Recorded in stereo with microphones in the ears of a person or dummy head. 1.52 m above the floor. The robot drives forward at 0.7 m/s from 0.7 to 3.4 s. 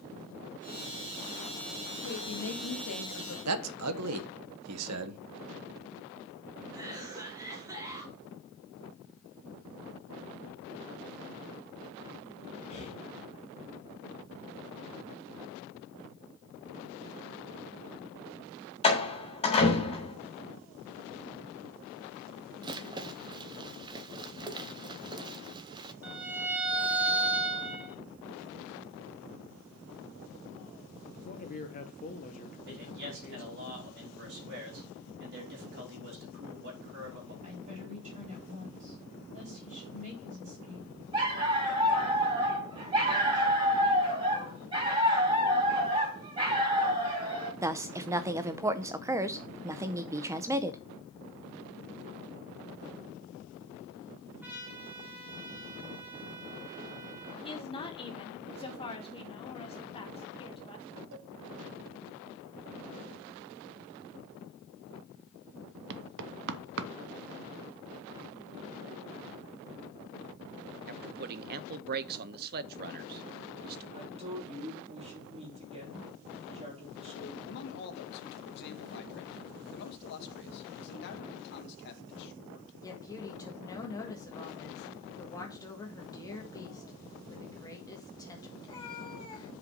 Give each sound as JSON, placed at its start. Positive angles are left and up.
{"t": 2.0, "sound": "a woman speaking", "side_deg": 85, "distance_m": 2.0}
{"t": 3.5, "sound": "a man speaking", "side_deg": -85, "distance_m": 1.1}
{"t": 6.7, "sound": "a cough", "side_deg": -20, "distance_m": 2.5}
{"t": 12.7, "sound": "breathing", "side_deg": 35, "distance_m": 1.3}
{"t": 18.8, "sound": "a door slam", "side_deg": 25, "distance_m": 3.5}
{"t": 22.6, "sound": "a rattle", "side_deg": -25, "distance_m": 0.9}
{"t": 26.0, "sound": "a violin", "side_deg": -5, "distance_m": 1.2}
{"t": 31.1, "sound": "a man speaking", "side_deg": 35, "distance_m": 1.5}
{"t": 32.6, "sound": "a man speaking", "side_deg": -55, "distance_m": 3.5}
{"t": 37.4, "sound": "a woman speaking", "side_deg": -40, "distance_m": 4.0}
{"t": 41.1, "sound": "a dog barking", "side_deg": -20, "distance_m": 3.0}
{"t": 47.6, "sound": "a woman speaking", "side_deg": -20, "distance_m": 0.6}
{"t": 54.4, "sound": "a trumpet", "side_deg": -10, "distance_m": 2.5}
{"t": 57.4, "sound": "a woman speaking", "side_deg": 25, "distance_m": 1.6}
{"t": 61.1, "sound": "a cowbell", "side_deg": -70, "distance_m": 1.4}
{"t": 65.9, "sound": "knocking", "side_deg": -60, "distance_m": 0.7}
{"t": 70.9, "sound": "a man speaking", "side_deg": -45, "distance_m": 0.7}
{"t": 73.9, "sound": "a woman speaking", "side_deg": -35, "distance_m": 3.5}
{"t": 77.5, "sound": "a man speaking", "side_deg": 60, "distance_m": 1.5}
{"t": 82.8, "sound": "a woman speaking", "side_deg": 15, "distance_m": 1.8}
{"t": 88.6, "sound": "a cat meowing", "side_deg": 20, "distance_m": 3.5}